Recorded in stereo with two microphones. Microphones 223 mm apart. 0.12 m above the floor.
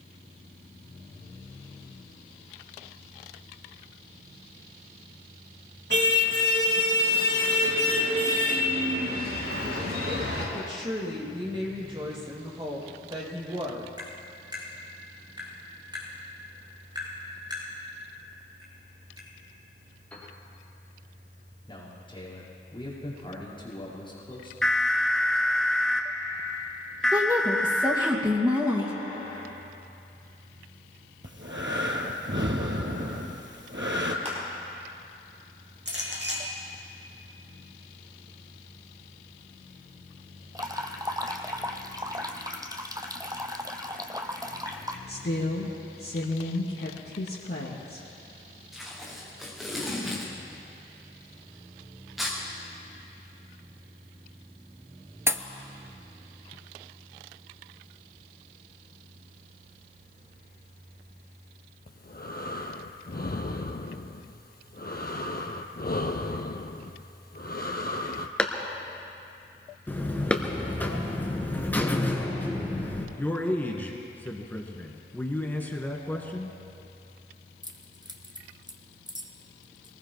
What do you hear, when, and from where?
5.9 s a car horn: 55° right (ahead or behind), 3.5 m; by 10.4 s 70° right (ahead or behind), 5.5 m
10.5 s a woman speaking: 25° right (ahead or behind), 3.5 m
14.0 s tapping: 20° right (ahead or behind), 7.5 m
20.1 s a piano: 5° left (ahead or behind), 4.5 m
21.7 s a man speaking: 20° left (ahead or behind), 6 m
24.6 s an alarm: 5° left (ahead or behind), 1.3 m
27.1 s a woman speaking: 20° right (ahead or behind), 2.5 m
31.2 s breathing: 60° right (ahead or behind), 1.6 m
34.2 s crushing: 30° right (ahead or behind), 5.5 m
35.9 s a clink: 55° right (ahead or behind), 3.5 m
40.5 s dripping: 15° right (ahead or behind), 1.1 m
45.1 s a woman speaking: 50° left (ahead or behind), 2.5 m
48.7 s tape being pulled: centre (ahead or behind), 4 m
55.3 s a pop: 10° right (ahead or behind), 0.5 m
61.9 s breathing: 45° left (ahead or behind), 1.0 m
68.4 s a clap: 5° left (ahead or behind), 1.2 m
69.9 s a buzzer: 10° left (ahead or behind), 1.8 m
73.2 s a man speaking: 10° left (ahead or behind), 1.6 m
77.6 s keys jangling: 20° right (ahead or behind), 1.1 m